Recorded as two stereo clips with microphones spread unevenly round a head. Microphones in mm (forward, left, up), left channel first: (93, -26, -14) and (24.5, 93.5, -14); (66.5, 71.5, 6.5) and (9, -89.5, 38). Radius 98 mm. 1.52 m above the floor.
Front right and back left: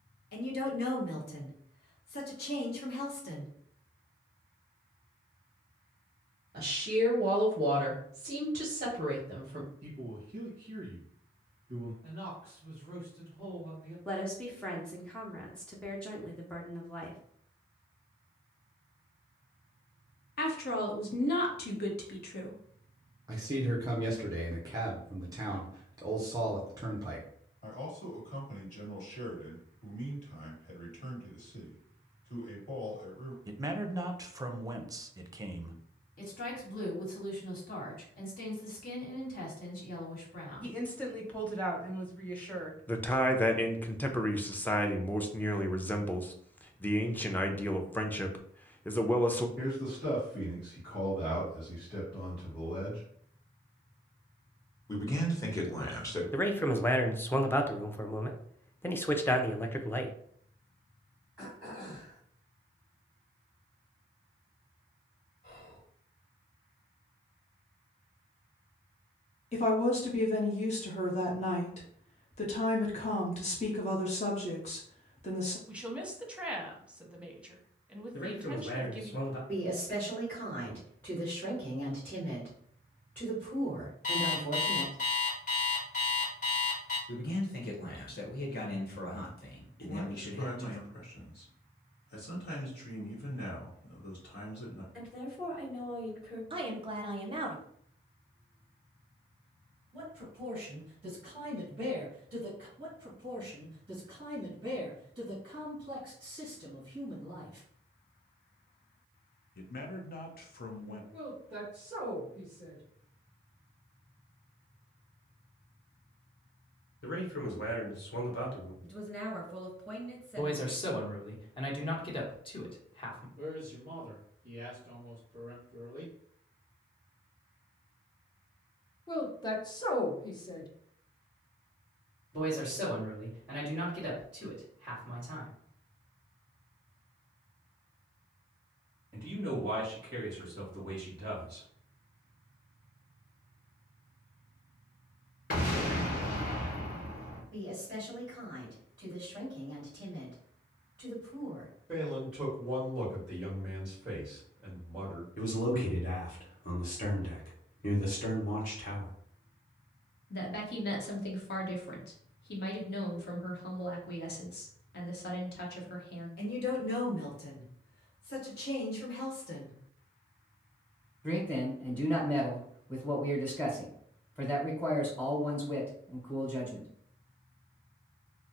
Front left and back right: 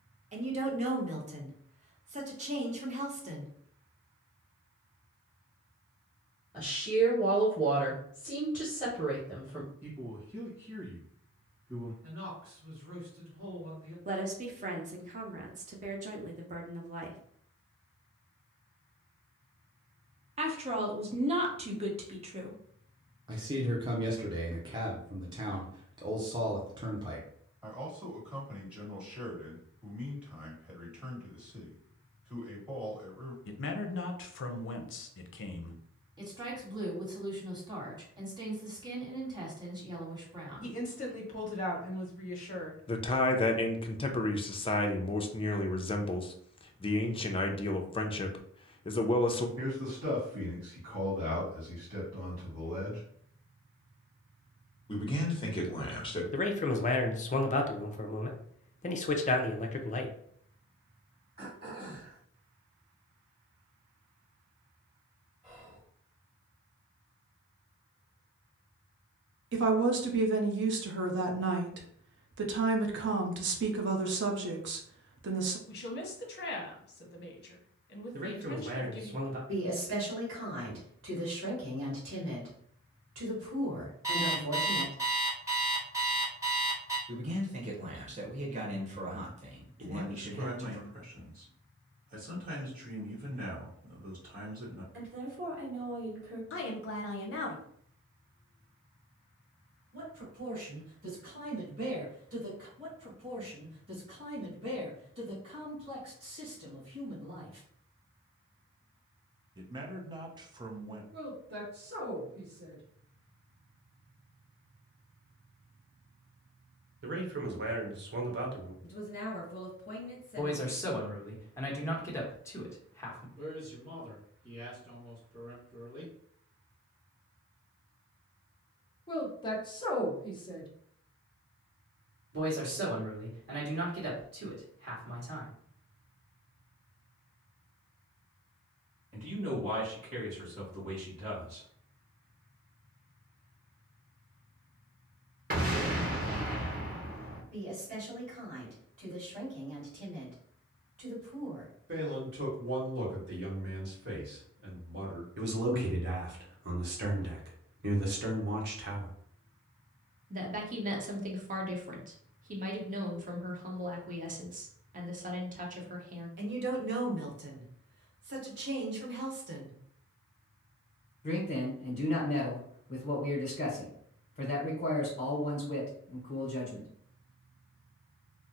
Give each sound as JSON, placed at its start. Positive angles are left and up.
{"t": 0.3, "sound": "a woman speaking", "azimuth_deg": -55, "distance_m": 0.9}
{"t": 6.5, "sound": "a woman speaking", "azimuth_deg": 165, "distance_m": 0.7}
{"t": 9.8, "sound": "a man speaking", "azimuth_deg": 170, "distance_m": 1.3}
{"t": 12.0, "sound": "a man speaking", "azimuth_deg": -140, "distance_m": 1.8}
{"t": 14.1, "sound": "a woman speaking", "azimuth_deg": -145, "distance_m": 0.5}
{"t": 20.4, "sound": "a woman speaking", "azimuth_deg": -55, "distance_m": 0.8}
{"t": 23.3, "sound": "a man speaking", "azimuth_deg": -170, "distance_m": 0.5}
{"t": 27.6, "sound": "a man speaking", "azimuth_deg": -30, "distance_m": 1.5}
{"t": 33.5, "sound": "a man speaking", "azimuth_deg": 50, "distance_m": 0.6}
{"t": 36.2, "sound": "a woman speaking", "azimuth_deg": -40, "distance_m": 1.4}
{"t": 40.6, "sound": "a woman speaking", "azimuth_deg": 20, "distance_m": 1.1}
{"t": 42.9, "sound": "a man speaking", "azimuth_deg": 15, "distance_m": 0.6}
{"t": 49.6, "sound": "a man speaking", "azimuth_deg": -130, "distance_m": 1.7}
{"t": 54.9, "sound": "a man speaking", "azimuth_deg": 10, "distance_m": 1.0}
{"t": 56.3, "sound": "a man speaking", "azimuth_deg": 15, "distance_m": 0.6}
{"t": 61.4, "sound": "throat clearing", "azimuth_deg": -150, "distance_m": 1.9}
{"t": 65.4, "sound": "whispering", "azimuth_deg": -30, "distance_m": 1.5}
{"t": 69.5, "sound": "a woman speaking", "azimuth_deg": -110, "distance_m": 0.6}
{"t": 75.7, "sound": "a woman speaking", "azimuth_deg": 40, "distance_m": 0.9}
{"t": 78.1, "sound": "a man speaking", "azimuth_deg": -70, "distance_m": 0.9}
{"t": 79.5, "sound": "a woman speaking", "azimuth_deg": -140, "distance_m": 1.7}
{"t": 84.0, "sound": "an alarm clock", "azimuth_deg": -50, "distance_m": 1.3}
{"t": 87.1, "sound": "a man speaking", "azimuth_deg": -65, "distance_m": 1.1}
{"t": 89.8, "sound": "a man speaking", "azimuth_deg": -60, "distance_m": 0.9}
{"t": 94.9, "sound": "a woman speaking", "azimuth_deg": -150, "distance_m": 1.8}
{"t": 96.5, "sound": "a woman speaking", "azimuth_deg": 60, "distance_m": 0.6}
{"t": 99.9, "sound": "a man speaking", "azimuth_deg": -160, "distance_m": 2.0}
{"t": 102.8, "sound": "a man speaking", "azimuth_deg": -175, "distance_m": 1.5}
{"t": 109.5, "sound": "a man speaking", "azimuth_deg": -45, "distance_m": 0.6}
{"t": 111.1, "sound": "a woman speaking", "azimuth_deg": -155, "distance_m": 1.3}
{"t": 117.0, "sound": "a man speaking", "azimuth_deg": -80, "distance_m": 0.9}
{"t": 118.8, "sound": "a woman speaking", "azimuth_deg": 30, "distance_m": 1.3}
{"t": 120.3, "sound": "a man speaking", "azimuth_deg": -5, "distance_m": 1.1}
{"t": 123.4, "sound": "a man speaking", "azimuth_deg": 175, "distance_m": 1.7}
{"t": 129.1, "sound": "a woman speaking", "azimuth_deg": 0, "distance_m": 0.9}
{"t": 132.3, "sound": "a man speaking", "azimuth_deg": -155, "distance_m": 1.6}
{"t": 139.1, "sound": "a man speaking", "azimuth_deg": -170, "distance_m": 1.6}
{"t": 145.5, "sound": "an explosion", "azimuth_deg": -85, "distance_m": 1.0}
{"t": 147.5, "sound": "a woman speaking", "azimuth_deg": -165, "distance_m": 1.9}
{"t": 151.9, "sound": "a man speaking", "azimuth_deg": -155, "distance_m": 1.4}
{"t": 155.4, "sound": "a man speaking", "azimuth_deg": -100, "distance_m": 1.0}
{"t": 160.3, "sound": "a woman speaking", "azimuth_deg": -60, "distance_m": 0.8}
{"t": 166.4, "sound": "a woman speaking", "azimuth_deg": -85, "distance_m": 1.0}
{"t": 171.2, "sound": "a man speaking", "azimuth_deg": 20, "distance_m": 1.2}